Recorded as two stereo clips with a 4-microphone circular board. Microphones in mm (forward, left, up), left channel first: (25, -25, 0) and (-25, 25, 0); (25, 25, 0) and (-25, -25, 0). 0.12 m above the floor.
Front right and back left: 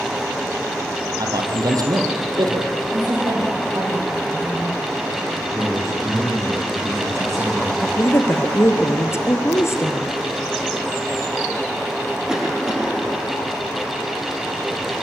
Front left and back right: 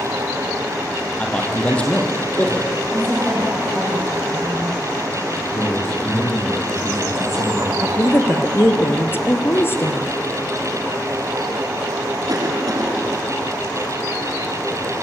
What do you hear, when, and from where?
1.2 s a man speaking: 120° left, 4 m
2.9 s a woman speaking: 125° left, 9 m
5.5 s a man speaking: 95° left, 7.5 m
7.8 s a woman speaking: 5° right, 2.5 m
12.3 s a cough: 145° right, 4 m